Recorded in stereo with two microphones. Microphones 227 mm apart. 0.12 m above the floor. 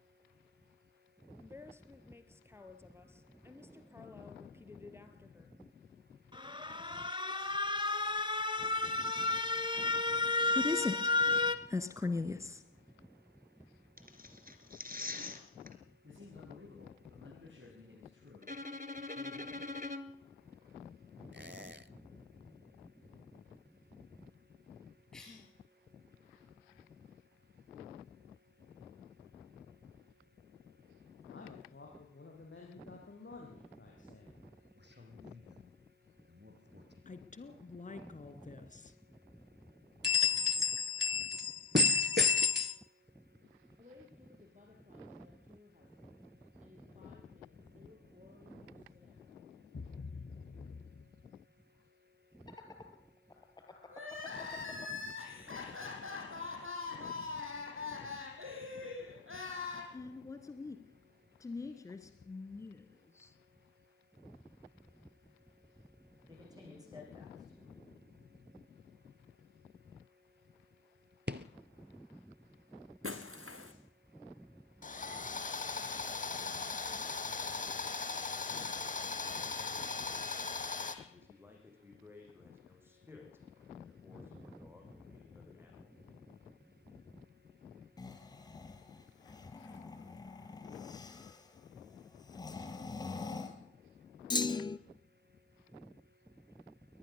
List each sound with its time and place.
1.4 s a woman speaking: 10° right (ahead or behind), 2 m
6.3 s an alarm: 25° right (ahead or behind), 1.1 m
10.6 s a woman speaking: 15° right (ahead or behind), 1.4 m
14.0 s tearing paper: 45° right (ahead or behind), 2 m
16.0 s a man speaking: 65° right (ahead or behind), 8.5 m
18.4 s a violin: 40° right (ahead or behind), 0.9 m
21.3 s a squeak: 60° right (ahead or behind), 0.7 m
25.1 s a cough: 5° left (ahead or behind), 3 m
31.3 s a man speaking: 65° left (ahead or behind), 4.5 m
34.7 s a man speaking: 55° right (ahead or behind), 5.5 m
37.0 s a woman speaking: 35° left (ahead or behind), 1.9 m
40.0 s a bell: 55° right (ahead or behind), 0.7 m
43.8 s a woman speaking: 35° right (ahead or behind), 3.5 m
49.7 s a thud: 55° left (ahead or behind), 1.5 m
52.5 s laughter: 20° left (ahead or behind), 3.5 m
53.9 s crying: 70° right (ahead or behind), 4.5 m
59.9 s a woman speaking: 15° left (ahead or behind), 1.5 m
62.2 s a woman speaking: 10° left (ahead or behind), 1.5 m
66.3 s a man speaking: 20° right (ahead or behind), 10 m
71.3 s a rattle: 55° right (ahead or behind), 1.0 m
73.0 s breaking glass: 85° right, 2.5 m
74.8 s sawing: 40° left (ahead or behind), 1.7 m
81.0 s a man speaking: 10° right (ahead or behind), 6 m
88.0 s snoring: 20° left (ahead or behind), 2.5 m
94.3 s a clunk: 20° left (ahead or behind), 0.9 m